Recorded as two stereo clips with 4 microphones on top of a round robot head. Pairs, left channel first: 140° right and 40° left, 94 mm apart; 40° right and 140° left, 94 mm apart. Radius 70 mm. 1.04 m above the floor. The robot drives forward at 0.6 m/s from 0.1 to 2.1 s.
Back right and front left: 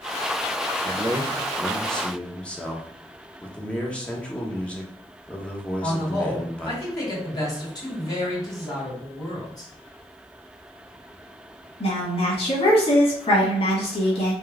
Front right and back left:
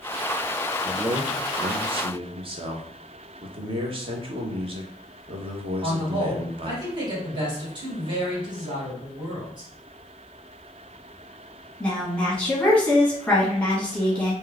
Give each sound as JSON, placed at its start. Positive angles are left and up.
{"t": 0.8, "sound": "a man speaking", "azimuth_deg": 85, "distance_m": 0.7}
{"t": 5.8, "sound": "a man speaking", "azimuth_deg": 170, "distance_m": 2.5}
{"t": 11.8, "sound": "a woman speaking", "azimuth_deg": -120, "distance_m": 1.5}